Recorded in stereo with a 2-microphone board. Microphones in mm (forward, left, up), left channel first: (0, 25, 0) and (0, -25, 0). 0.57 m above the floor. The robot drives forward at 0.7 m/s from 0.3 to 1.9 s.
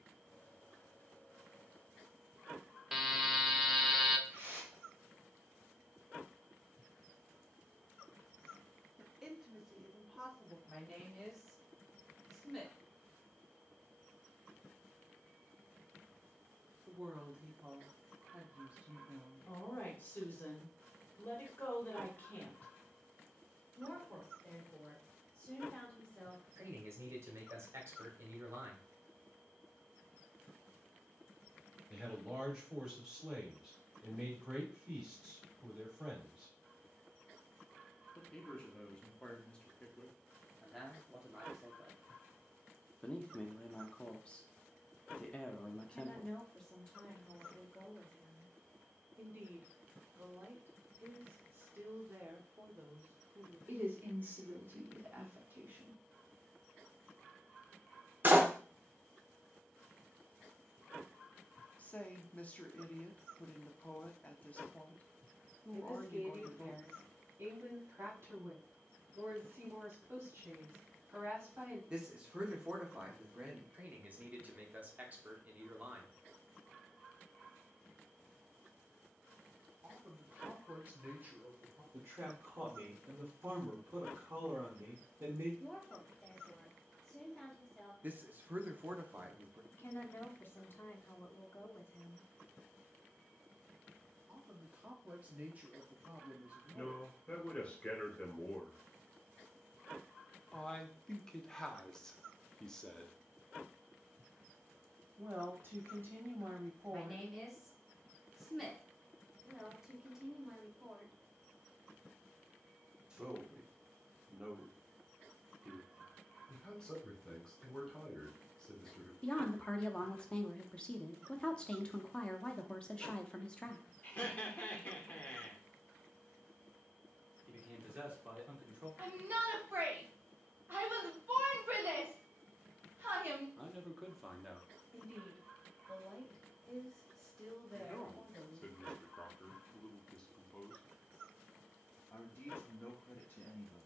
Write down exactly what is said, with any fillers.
Intimacy is impossible. My name is Smith. The world, people, had used you ill. All right, Susan. Let it go that I can't. Norfolk, therefore, soon found himself... Training is needed to make us expert in either line. They had a large force of slaves and made great feasts for their friends. What papers are those? Inquired Mister Pickwick. And now, what am I to say further? Beneath me lay my corpse, the arrow in my temple. I cannot know for some time how it will go with him. Indeed, the light is still there for those who... It is incivility with affectation. Say, Mister Idiot, put in the poet at this point. Who in are you going to Paris, England cracked her whip. Lord Seymour's post-chaise, harassed by an... This is further fortified with brandy. Training is needed to make us expert in either line. Often the complex nature of the... The trap caught me, and the farmer put a collar on me that made... Norfolk, therefore, soon found himself... This is further fortified with... Cannot know for some time how it will go with him. Often the complex nature of the problem is ignored. No, that would have scattered them more. I think it has, he said. Well, to continue my report... My name is Smith. Well, to continue my report... So, we know, he replied. We've had supper, thanks, and we're tired, said Mister Hooper. Beyond, the party along with Spangler had proceeded, without staying to inquire why the horse had shied from his track. He became possessed by uncontrolled... I'm not afraid! I was born for this! I am... I never could find out. Indeed, the light is still there no, for those... said Mister Crocker, a little discomposed. Our deeds were no credit to anybody.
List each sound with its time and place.
2.9 s a buzzer: 5° right (ahead or behind), 0.7 m
4.3 s a whoosh: 35° right (ahead or behind), 2.5 m
9.0 s a woman speaking: 10° right (ahead or behind), 1.0 m
10.7 s a woman speaking: centre (ahead or behind), 1.7 m
16.9 s a woman speaking: 25° right (ahead or behind), 1.1 m
19.5 s a woman speaking: 35° left (ahead or behind), 1.8 m
23.8 s a woman speaking: 25° left (ahead or behind), 1.8 m
26.6 s a man speaking: 65° right (ahead or behind), 1.4 m
31.9 s a man speaking: 15° right (ahead or behind), 2 m
38.1 s a man speaking: 20° left (ahead or behind), 0.9 m
40.6 s a man speaking: 5° right (ahead or behind), 0.8 m
43.0 s a man speaking: 20° left (ahead or behind), 0.7 m
45.8 s a woman speaking: 15° left (ahead or behind), 1.3 m
49.2 s a woman speaking: 40° right (ahead or behind), 1.1 m
53.7 s a woman speaking: 45° right (ahead or behind), 1.4 m
58.2 s a door slam: 35° right (ahead or behind), 0.8 m
61.8 s a woman speaking: 30° left (ahead or behind), 0.7 m
65.7 s a woman speaking: 55° right (ahead or behind), 1.8 m
71.9 s a man speaking: 20° right (ahead or behind), 1.2 m
73.7 s a man speaking: 35° right (ahead or behind), 1.0 m
79.8 s a man speaking: 35° right (ahead or behind), 1.3 m
81.9 s a man speaking: 50° right (ahead or behind), 1.5 m
85.6 s a woman speaking: 10° left (ahead or behind), 0.9 m
88.0 s a man speaking: 40° right (ahead or behind), 0.8 m
89.7 s a woman speaking: 45° left (ahead or behind), 1.0 m
94.3 s a man speaking: 30° right (ahead or behind), 0.7 m
96.7 s a man speaking: 20° left (ahead or behind), 1.5 m
100.5 s a man speaking: 10° left (ahead or behind), 0.7 m
105.2 s a woman speaking: 45° right (ahead or behind), 2 m
106.9 s a woman speaking: 5° right (ahead or behind), 1.3 m
109.4 s a woman speaking: 10° right (ahead or behind), 1.1 m
113.1 s a man speaking: 20° right (ahead or behind), 1.1 m
116.5 s a man speaking: 10° left (ahead or behind), 2 m
119.2 s a woman speaking: 20° left (ahead or behind), 0.6 m
124.0 s laughter: 35° left (ahead or behind), 1.1 m
127.5 s a man speaking: 25° right (ahead or behind), 1.5 m
129.0 s a shout: 40° right (ahead or behind), 1.1 m
133.6 s a man speaking: 5° right (ahead or behind), 0.8 m
134.9 s a woman speaking: 5° left (ahead or behind), 2 m
137.7 s a man speaking: 20° left (ahead or behind), 0.9 m
142.1 s a man speaking: 30° left (ahead or behind), 0.7 m